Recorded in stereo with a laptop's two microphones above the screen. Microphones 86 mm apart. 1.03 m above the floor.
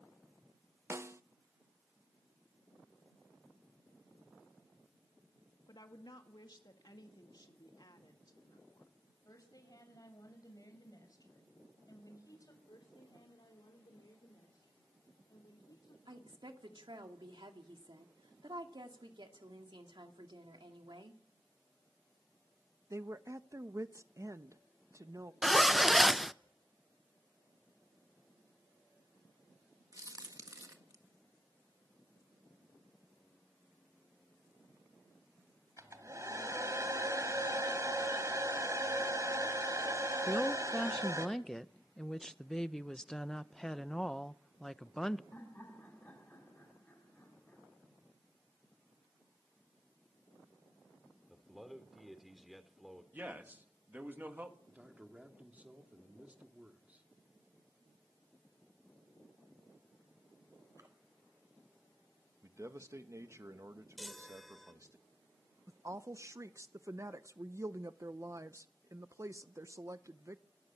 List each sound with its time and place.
0.9 s a snare drum: 30° right (ahead or behind), 0.5 m
5.7 s a woman speaking: 55° left (ahead or behind), 1.9 m
9.2 s a woman speaking: 45° left (ahead or behind), 5.5 m
12.7 s a woman speaking: 60° left (ahead or behind), 3 m
16.1 s a woman speaking: 65° right (ahead or behind), 2 m
22.9 s a woman speaking: 35° right (ahead or behind), 1.0 m
25.4 s a zipper: 5° right (ahead or behind), 0.5 m
29.9 s a crack: 40° right (ahead or behind), 1.5 m
35.8 s a hair dryer: 40° right (ahead or behind), 1.8 m
40.3 s a woman speaking: 10° left (ahead or behind), 0.7 m
45.3 s laughter: 20° left (ahead or behind), 9 m
51.3 s a man speaking: 5° right (ahead or behind), 3.5 m
53.1 s a man speaking: 20° right (ahead or behind), 1.7 m
54.7 s a man speaking: 15° right (ahead or behind), 1.8 m
60.8 s a splash: 35° right (ahead or behind), 4.5 m
62.4 s a man speaking: 35° right (ahead or behind), 1.6 m
64.0 s a chime: centre (ahead or behind), 1.7 m
65.7 s a woman speaking: 35° right (ahead or behind), 0.6 m